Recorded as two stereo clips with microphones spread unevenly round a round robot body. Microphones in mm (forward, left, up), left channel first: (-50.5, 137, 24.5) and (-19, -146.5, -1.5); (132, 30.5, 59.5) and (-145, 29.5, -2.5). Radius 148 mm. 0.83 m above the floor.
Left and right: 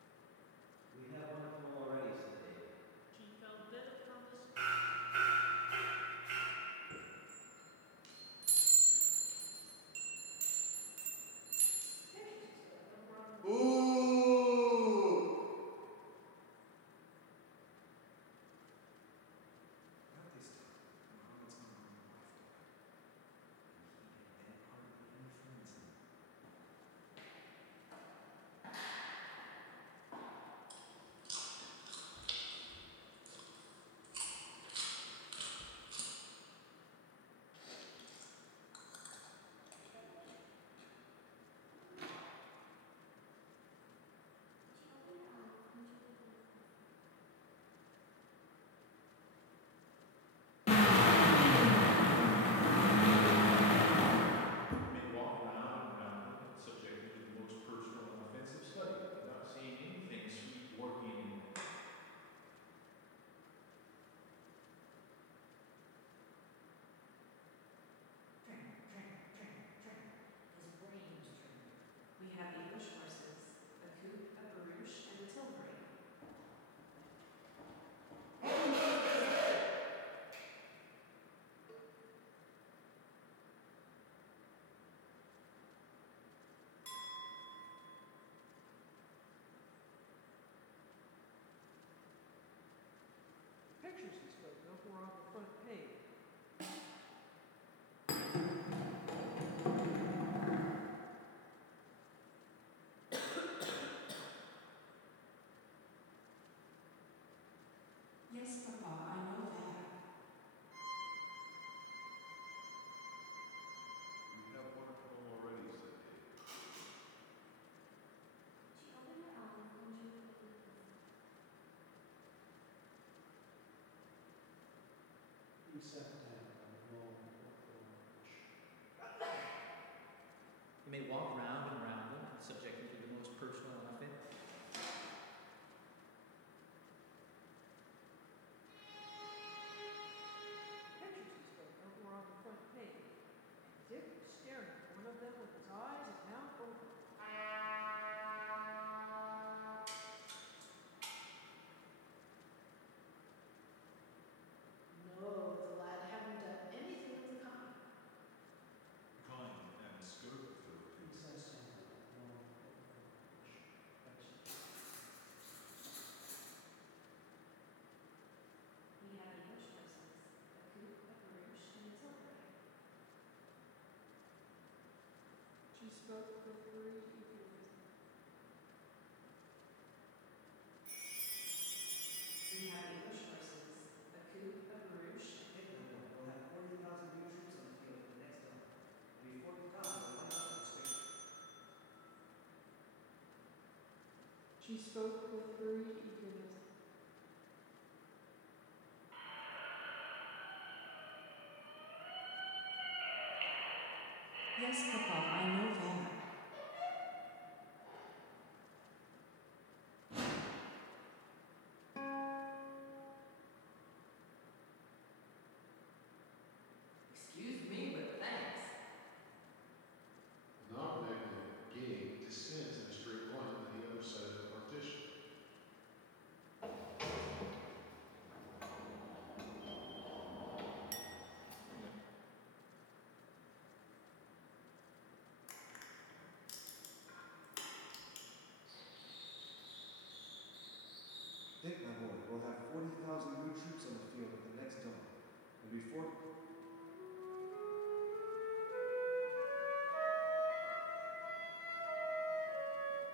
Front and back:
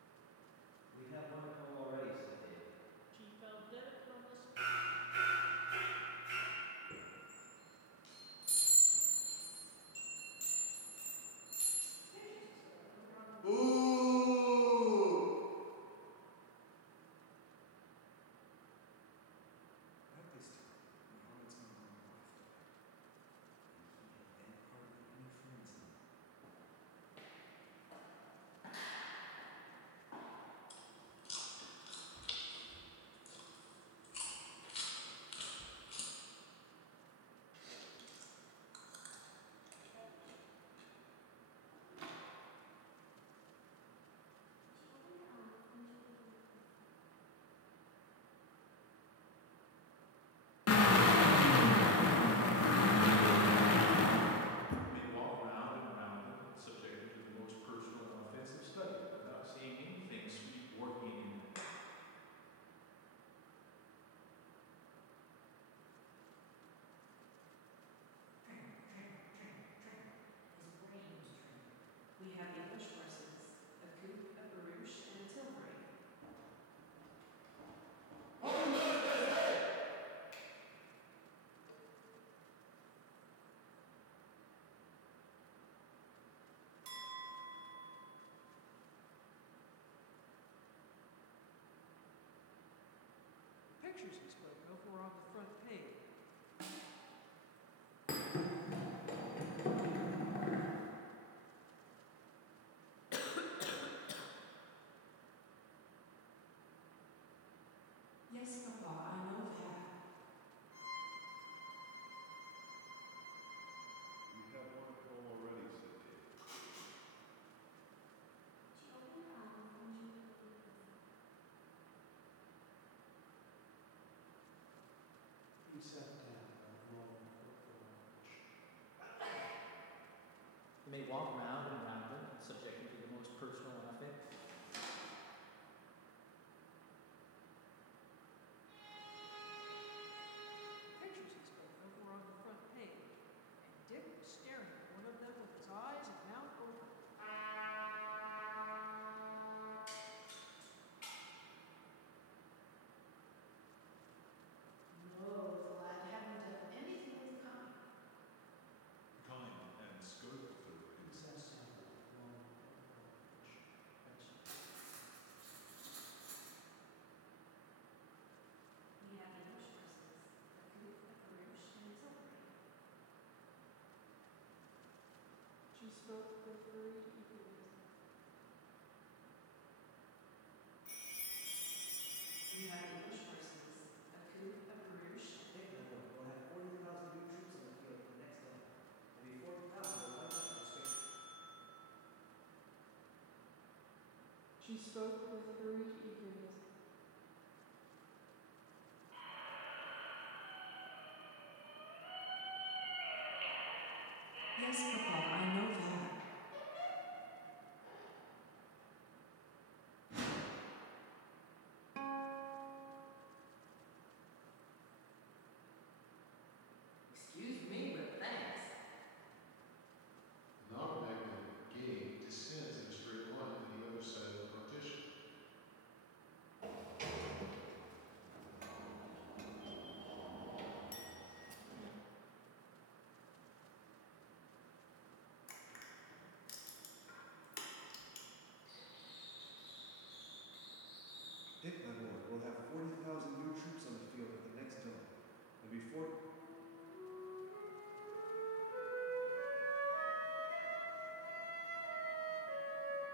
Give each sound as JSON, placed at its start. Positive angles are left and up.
{"t": 0.9, "sound": "a man speaking", "azimuth_deg": -10, "distance_m": 1.5}
{"t": 3.1, "sound": "a woman speaking", "azimuth_deg": 130, "distance_m": 0.8}
{"t": 4.6, "sound": "hammering", "azimuth_deg": -120, "distance_m": 1.1}
{"t": 6.9, "sound": "a chime", "azimuth_deg": -75, "distance_m": 1.3}
{"t": 12.0, "sound": "a woman speaking", "azimuth_deg": -50, "distance_m": 1.9}
{"t": 13.4, "sound": "a shout", "azimuth_deg": -5, "distance_m": 1.0}
{"t": 20.1, "sound": "a man speaking", "azimuth_deg": 65, "distance_m": 1.2}
{"t": 26.4, "sound": "footsteps", "azimuth_deg": 95, "distance_m": 1.1}
{"t": 30.7, "sound": "chewing", "azimuth_deg": -15, "distance_m": 0.5}
{"t": 37.5, "sound": "chewing", "azimuth_deg": 135, "distance_m": 0.6}
{"t": 39.9, "sound": "a drawer", "azimuth_deg": -145, "distance_m": 0.9}
{"t": 44.7, "sound": "a woman speaking", "azimuth_deg": -90, "distance_m": 1.5}
{"t": 50.7, "sound": "a drill", "azimuth_deg": 30, "distance_m": 0.7}
{"t": 54.9, "sound": "a man speaking", "azimuth_deg": 30, "distance_m": 1.3}
{"t": 61.5, "sound": "chopping", "azimuth_deg": -35, "distance_m": 1.3}
{"t": 68.4, "sound": "a man speaking", "azimuth_deg": -155, "distance_m": 2.0}
{"t": 72.2, "sound": "a woman speaking", "azimuth_deg": 120, "distance_m": 1.9}
{"t": 76.2, "sound": "a rattle", "azimuth_deg": 170, "distance_m": 1.3}
{"t": 78.4, "sound": "a shout", "azimuth_deg": -125, "distance_m": 1.1}
{"t": 80.3, "sound": "a finger snap", "azimuth_deg": -5, "distance_m": 1.9}
{"t": 81.7, "sound": "a cowbell", "azimuth_deg": 15, "distance_m": 0.6}
{"t": 86.8, "sound": "a clink", "azimuth_deg": 180, "distance_m": 1.9}
{"t": 93.7, "sound": "a woman speaking", "azimuth_deg": -5, "distance_m": 0.5}
{"t": 96.6, "sound": "a snare drum", "azimuth_deg": -150, "distance_m": 0.7}
{"t": 98.1, "sound": "a thud", "azimuth_deg": 60, "distance_m": 1.0}
{"t": 103.1, "sound": "a cough", "azimuth_deg": 20, "distance_m": 0.6}
{"t": 108.3, "sound": "a woman speaking", "azimuth_deg": 40, "distance_m": 1.6}
{"t": 110.7, "sound": "a violin", "azimuth_deg": -105, "distance_m": 2.0}
{"t": 114.3, "sound": "a man speaking", "azimuth_deg": 130, "distance_m": 1.0}
{"t": 116.4, "sound": "tape being pulled", "azimuth_deg": -80, "distance_m": 1.7}
{"t": 118.8, "sound": "a woman speaking", "azimuth_deg": 35, "distance_m": 1.8}
{"t": 125.7, "sound": "a man speaking", "azimuth_deg": -15, "distance_m": 1.5}
{"t": 129.0, "sound": "a sneeze", "azimuth_deg": 175, "distance_m": 2.0}
{"t": 130.9, "sound": "a man speaking", "azimuth_deg": -85, "distance_m": 0.7}
{"t": 134.2, "sound": "a crack", "azimuth_deg": -140, "distance_m": 1.1}
{"t": 138.7, "sound": "a violin", "azimuth_deg": -170, "distance_m": 2.0}
{"t": 140.9, "sound": "a woman speaking", "azimuth_deg": -5, "distance_m": 0.6}
{"t": 147.2, "sound": "a trumpet", "azimuth_deg": -40, "distance_m": 1.4}
{"t": 149.9, "sound": "a splash", "azimuth_deg": -55, "distance_m": 0.9}
{"t": 154.9, "sound": "a woman speaking", "azimuth_deg": -175, "distance_m": 2.0}
{"t": 159.2, "sound": "a man speaking", "azimuth_deg": 50, "distance_m": 1.0}
{"t": 161.0, "sound": "a man speaking", "azimuth_deg": 10, "distance_m": 1.2}
{"t": 164.4, "sound": "writing", "azimuth_deg": 165, "distance_m": 1.2}
{"t": 169.0, "sound": "a woman speaking", "azimuth_deg": 165, "distance_m": 1.2}
{"t": 175.7, "sound": "a woman speaking", "azimuth_deg": -100, "distance_m": 0.9}
{"t": 180.8, "sound": "a chime", "azimuth_deg": -45, "distance_m": 2.5}
{"t": 182.5, "sound": "a woman speaking", "azimuth_deg": -5, "distance_m": 2.0}
{"t": 185.5, "sound": "a man speaking", "azimuth_deg": 110, "distance_m": 1.3}
{"t": 189.8, "sound": "a buzzer", "azimuth_deg": -135, "distance_m": 1.0}
{"t": 194.6, "sound": "a woman speaking", "azimuth_deg": -150, "distance_m": 0.8}
{"t": 199.1, "sound": "a squeak", "azimuth_deg": -105, "distance_m": 1.2}
{"t": 204.6, "sound": "a woman speaking", "azimuth_deg": 0, "distance_m": 0.8}
{"t": 206.2, "sound": "a squeak", "azimuth_deg": 20, "distance_m": 1.6}
{"t": 210.1, "sound": "a whoosh", "azimuth_deg": -150, "distance_m": 1.3}
{"t": 212.0, "sound": "a guitar", "azimuth_deg": 175, "distance_m": 0.5}
{"t": 217.1, "sound": "a woman speaking", "azimuth_deg": 55, "distance_m": 1.6}
{"t": 220.6, "sound": "a man speaking", "azimuth_deg": 5, "distance_m": 2.0}
{"t": 226.6, "sound": "a sliding door", "azimuth_deg": -175, "distance_m": 0.7}
{"t": 230.9, "sound": "a clink", "azimuth_deg": -75, "distance_m": 0.5}
{"t": 235.5, "sound": "crushing", "azimuth_deg": 50, "distance_m": 0.7}
{"t": 238.7, "sound": "cutlery clinking", "azimuth_deg": -10, "distance_m": 2.5}
{"t": 241.6, "sound": "a man speaking", "azimuth_deg": -145, "distance_m": 1.0}
{"t": 246.3, "sound": "a flute", "azimuth_deg": -170, "distance_m": 1.9}